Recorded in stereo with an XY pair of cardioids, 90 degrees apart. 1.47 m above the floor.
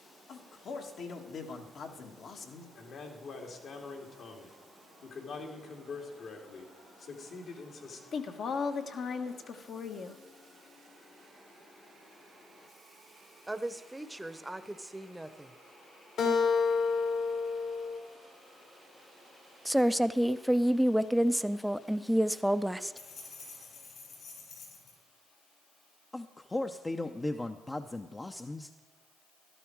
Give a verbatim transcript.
Of course they don't live on buds and blossoms. A man who had a stammering tongue, who could not even converse correctly, succeeded in sus- Think of all the time that's before you. Of his features, I could see nothing. Sir, said he, for ye be wicked and sinful, and he is full blessed. Of course they don't live on buds and blossoms.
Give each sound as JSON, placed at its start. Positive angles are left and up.
{"t": 0.3, "sound": "a man speaking", "azimuth_deg": 70, "distance_m": 1.8}
{"t": 2.8, "sound": "a man speaking", "azimuth_deg": 70, "distance_m": 2.5}
{"t": 8.1, "sound": "a woman speaking", "azimuth_deg": 65, "distance_m": 1.3}
{"t": 13.5, "sound": "a woman speaking", "azimuth_deg": -10, "distance_m": 0.9}
{"t": 16.2, "sound": "a guitar", "azimuth_deg": 70, "distance_m": 2.5}
{"t": 19.6, "sound": "a woman speaking", "azimuth_deg": 0, "distance_m": 0.5}
{"t": 23.0, "sound": "keys jangling", "azimuth_deg": 70, "distance_m": 6.5}
{"t": 26.1, "sound": "a man speaking", "azimuth_deg": 20, "distance_m": 0.6}